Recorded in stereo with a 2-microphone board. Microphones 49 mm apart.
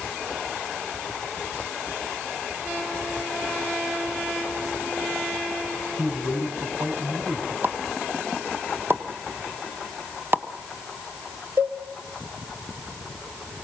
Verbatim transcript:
He waited for quite a minute.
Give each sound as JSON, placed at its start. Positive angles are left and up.
{"t": 6.0, "sound": "a man speaking", "side_deg": -60, "distance_m": 5.0}
{"t": 7.6, "sound": "a pop", "side_deg": -45, "distance_m": 1.0}
{"t": 11.6, "sound": "a cowbell", "side_deg": -55, "distance_m": 2.5}